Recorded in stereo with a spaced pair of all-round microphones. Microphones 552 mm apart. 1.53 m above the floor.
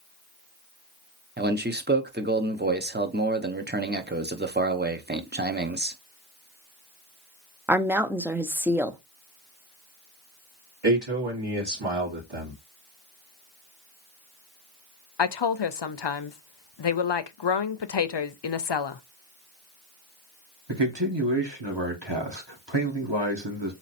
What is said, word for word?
And when she spoke, the golden voice held more than returning echoes of the faraway faint chimings. Our mountains are his seal. Ato and Nia smiled at them. I told her sometimes they were like growing potatoes in a cellar. The continuation of our task plainly lies in the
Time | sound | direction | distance
1.4 | a man speaking | 20° right (ahead or behind) | 0.8 m
7.7 | a woman speaking | 5° right (ahead or behind) | 0.6 m
10.8 | a man speaking | 45° right (ahead or behind) | 1.5 m
15.2 | a woman speaking | 50° left (ahead or behind) | 0.5 m
20.7 | a man speaking | 50° right (ahead or behind) | 1.8 m